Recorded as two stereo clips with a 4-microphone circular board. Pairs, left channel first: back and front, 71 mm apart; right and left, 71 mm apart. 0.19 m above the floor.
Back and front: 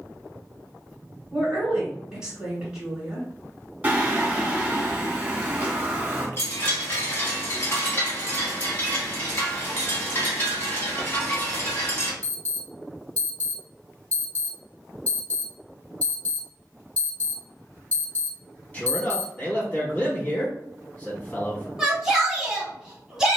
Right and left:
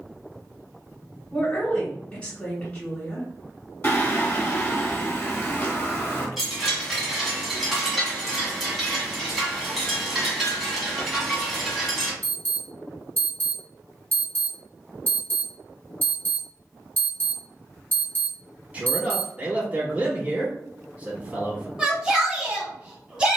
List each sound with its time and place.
1.3 s a woman speaking: 55° right, 1.4 m
3.8 s singing: 55° right, 0.9 m
6.4 s a chime: straight behind, 1.1 m
12.2 s an alarm: 120° right, 1.6 m
18.7 s a man speaking: 140° left, 1.2 m
21.8 s a shout: 60° left, 1.0 m